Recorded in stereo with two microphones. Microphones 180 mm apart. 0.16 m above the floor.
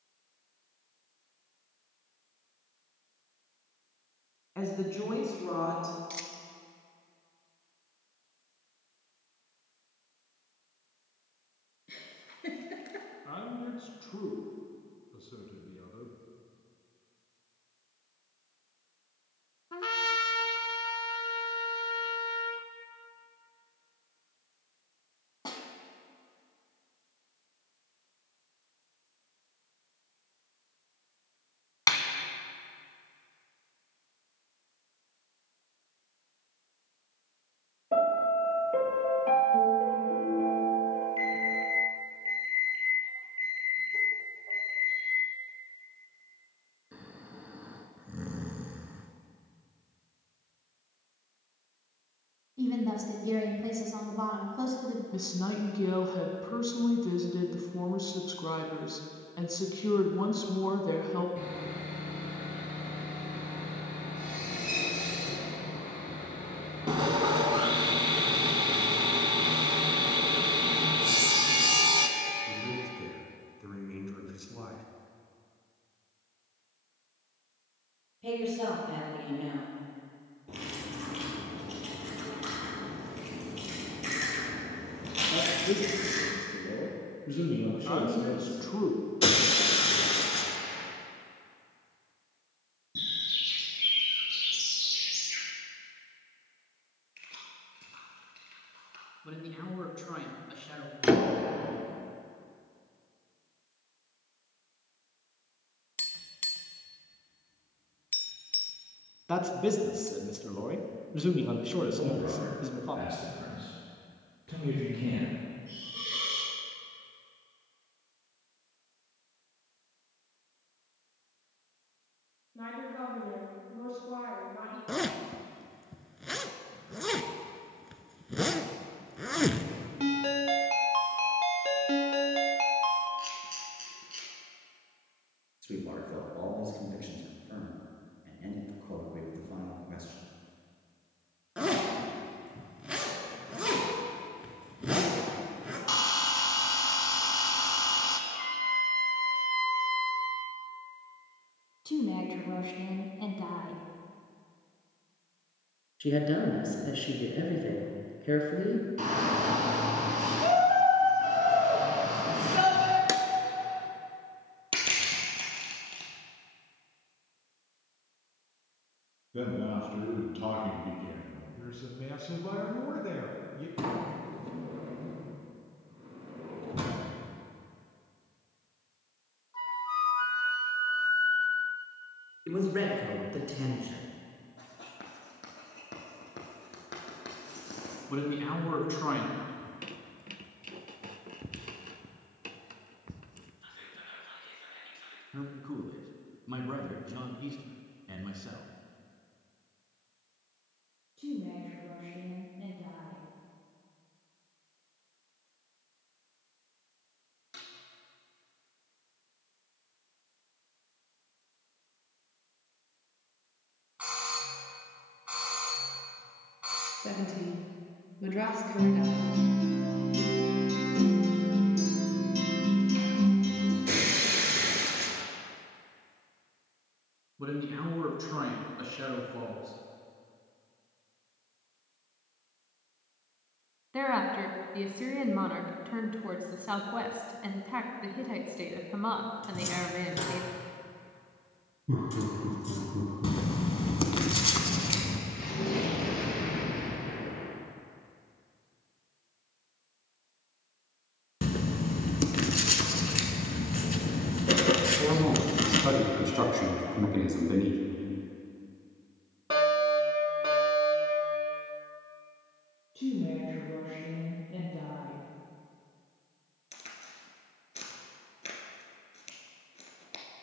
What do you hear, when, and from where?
4.5 s a woman speaking: 10° left (ahead or behind), 1.9 m; by 6.0 s 20° left (ahead or behind), 2.5 m
6.1 s a dropped coin: 65° right (ahead or behind), 0.9 m
11.9 s a giggle: 60° left (ahead or behind), 1.3 m
13.2 s a man speaking: 30° left (ahead or behind), 1.4 m
19.7 s a trumpet: 25° left (ahead or behind), 0.6 m
25.4 s a snare drum: 25° left (ahead or behind), 1.1 m
31.9 s a snare drum: 20° left (ahead or behind), 1.0 m
37.9 s a piano: 45° right (ahead or behind), 2 m
41.2 s an alarm: 30° right (ahead or behind), 3 m
46.9 s snoring: 10° right (ahead or behind), 0.7 m
52.6 s a woman speaking: 20° right (ahead or behind), 1.4 m
55.1 s a woman speaking: 20° left (ahead or behind), 1.0 m
61.4 s sawing: 50° left (ahead or behind), 2.5 m
66.9 s sawing: 25° right (ahead or behind), 0.7 m
72.5 s a man speaking: centre (ahead or behind), 1.4 m
78.2 s a woman speaking: 35° right (ahead or behind), 5 m
80.5 s cutlery clinking: 40° right (ahead or behind), 3 m
85.3 s a man speaking: 55° left (ahead or behind), 1.8 m
87.8 s a man speaking: 25° left (ahead or behind), 1.0 m
89.2 s breaking glass: 30° left (ahead or behind), 0.7 m
93.0 s a bird: 20° right (ahead or behind), 4.5 m
97.2 s keys jangling: 65° right (ahead or behind), 2.5 m
99.2 s a man speaking: 5° left (ahead or behind), 1.9 m
101.0 s a door slam: 10° right (ahead or behind), 2 m
106.0 s tapping: 10° left (ahead or behind), 0.7 m
109.3 s a man speaking: 5° right (ahead or behind), 1.1 m
112.0 s a man speaking: 60° right (ahead or behind), 3 m
115.7 s a hiss: 15° right (ahead or behind), 3 m
122.5 s a woman speaking: 20° left (ahead or behind), 2 m
124.9 s a zipper: centre (ahead or behind), 0.6 m
130.0 s a ringtone: 40° right (ahead or behind), 0.6 m
133.2 s a camera shutter: 50° right (ahead or behind), 1.9 m
135.6 s a man speaking: 60° right (ahead or behind), 3 m
141.6 s a zipper: 5° right (ahead or behind), 2 m
145.9 s a bell: 20° left (ahead or behind), 0.7 m
148.3 s a trumpet: 55° right (ahead or behind), 1.2 m
151.8 s a woman speaking: 25° left (ahead or behind), 1.4 m
156.0 s a woman speaking: 45° left (ahead or behind), 1.8 m
159.0 s a shout: 50° right (ahead or behind), 1.6 m
163.1 s a drawer: 15° right (ahead or behind), 0.5 m
164.7 s crushing: 30° right (ahead or behind), 2 m
169.3 s a man speaking: 35° right (ahead or behind), 2.5 m
171.6 s a man speaking: 20° left (ahead or behind), 1.4 m
173.8 s a sliding door: 35° right (ahead or behind), 1.9 m
179.5 s a flute: 25° left (ahead or behind), 1.2 m
182.5 s a man speaking: 15° right (ahead or behind), 2.5 m
184.6 s writing: 80° left, 2 m
188.1 s a man speaking: 15° left (ahead or behind), 1.5 m
189.6 s a squeak: 45° right (ahead or behind), 0.5 m
193.6 s whispering: 30° right (ahead or behind), 2 m
195.3 s a man speaking: 25° right (ahead or behind), 1.1 m
201.2 s a woman speaking: 35° right (ahead or behind), 2 m
207.5 s a snare drum: 75° left (ahead or behind), 3 m
214.0 s a doorbell: 10° right (ahead or behind), 1.7 m
217.0 s a woman speaking: 60° left (ahead or behind), 2.5 m
218.8 s a guitar: 40° right (ahead or behind), 2 m
223.9 s breaking glass: 60° right (ahead or behind), 0.6 m
227.4 s a man speaking: 20° right (ahead or behind), 1.3 m
233.9 s a woman speaking: 10° right (ahead or behind), 1.0 m
239.4 s a cupboard door: 40° left (ahead or behind), 1.5 m
241.9 s laughter: 55° right (ahead or behind), 4 m
243.2 s writing: 30° left (ahead or behind), 0.8 m
245.3 s an explosion: 55° left (ahead or behind), 1.9 m
251.4 s writing: 55° left (ahead or behind), 0.8 m
255.0 s a man speaking: 20° right (ahead or behind), 1.3 m
259.5 s a fire alarm: 25° right (ahead or behind), 2.5 m
262.9 s a woman speaking: 40° left (ahead or behind), 2.5 m
266.7 s a crack: 35° left (ahead or behind), 1.6 m